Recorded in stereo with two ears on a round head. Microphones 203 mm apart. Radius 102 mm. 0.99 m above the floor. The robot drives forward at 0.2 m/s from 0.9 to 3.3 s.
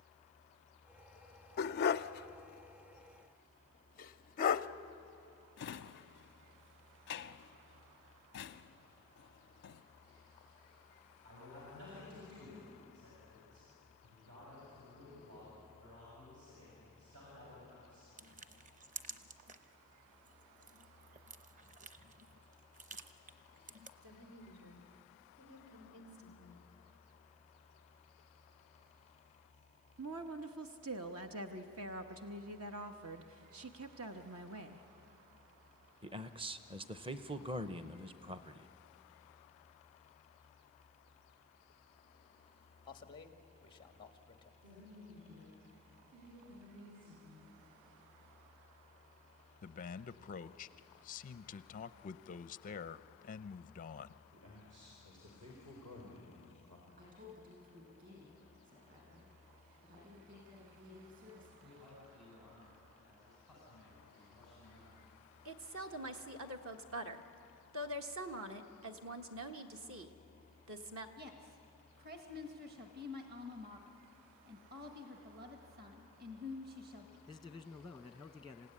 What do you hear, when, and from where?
1.6 s a dog barking: 45° left (ahead or behind), 0.6 m; by 4.7 s 40° left (ahead or behind), 0.6 m
5.6 s a drawer: 50° left (ahead or behind), 0.8 m
11.2 s a man speaking: 75° right (ahead or behind), 7 m
18.2 s crushing: 35° right (ahead or behind), 0.8 m
24.0 s a woman speaking: 65° right (ahead or behind), 3 m
30.0 s a woman speaking: 70° right (ahead or behind), 1.0 m
36.0 s a man speaking: 25° right (ahead or behind), 0.7 m
42.9 s a man speaking: 20° left (ahead or behind), 1.7 m
44.6 s a woman speaking: 75° right (ahead or behind), 8 m
49.6 s a man speaking: 35° left (ahead or behind), 0.6 m
54.3 s a man speaking: 80° right, 4 m
57.0 s a woman speaking: 40° right (ahead or behind), 9.5 m
61.6 s a man speaking: centre (ahead or behind), 9.5 m
65.5 s a woman speaking: 65° right (ahead or behind), 1.4 m
71.2 s a woman speaking: 45° right (ahead or behind), 1.6 m
77.3 s a man speaking: centre (ahead or behind), 0.6 m